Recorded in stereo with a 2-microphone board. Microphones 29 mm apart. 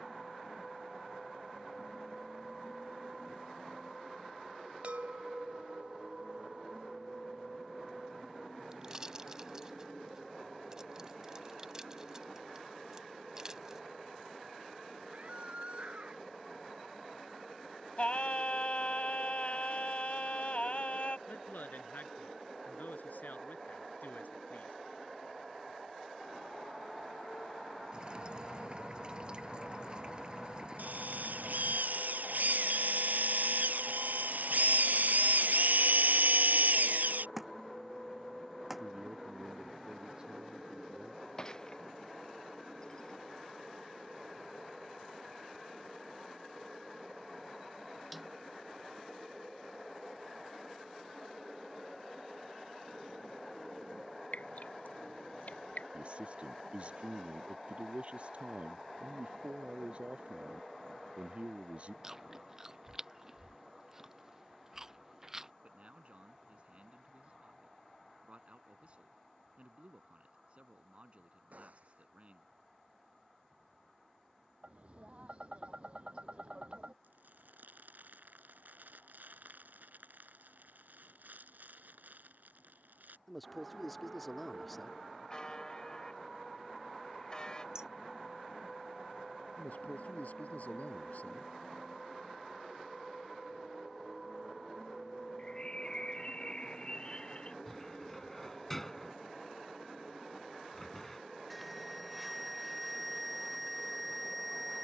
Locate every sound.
4.8 s a chime: 45° right (ahead or behind)
8.7 s a pop: 25° right (ahead or behind)
15.1 s a scream: 45° right (ahead or behind)
18.0 s singing: 50° left (ahead or behind)
21.3 s a man speaking: 70° left (ahead or behind)
27.9 s dripping: 35° right (ahead or behind)
30.8 s a drill: 70° right (ahead or behind)
37.4 s a thud: 10° right (ahead or behind)
38.8 s a man speaking: 30° right (ahead or behind)
41.4 s breaking glass: 25° left (ahead or behind)
48.1 s a snare drum: centre (ahead or behind)
54.3 s dripping: 60° left (ahead or behind)
55.9 s a man speaking: 45° right (ahead or behind)
62.0 s chewing: 15° right (ahead or behind)
65.6 s a man speaking: 40° right (ahead or behind)
71.5 s a gunshot: 60° right (ahead or behind)
74.6 s tapping: 45° right (ahead or behind)
77.0 s crumpling: 85° right
83.3 s a man speaking: centre (ahead or behind)
85.3 s a buzzer: 25° left (ahead or behind)
87.8 s hammering: 25° right (ahead or behind)
89.6 s a man speaking: 55° left (ahead or behind)
95.4 s a bird: 35° left (ahead or behind)
97.7 s a cupboard door: 15° left (ahead or behind)
101.5 s an alarm: centre (ahead or behind)